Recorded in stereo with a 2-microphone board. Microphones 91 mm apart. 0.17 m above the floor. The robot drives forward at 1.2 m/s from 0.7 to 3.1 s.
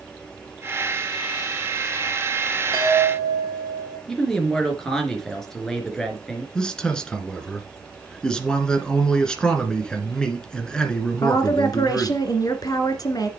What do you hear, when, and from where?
2.7 s a chime: 50° right (ahead or behind), 2.5 m; by 4.0 s 45° right (ahead or behind), 3 m
4.1 s a man speaking: 5° left (ahead or behind), 3 m
6.5 s a man speaking: 10° left (ahead or behind), 2.5 m
11.2 s a woman speaking: 45° left (ahead or behind), 1.9 m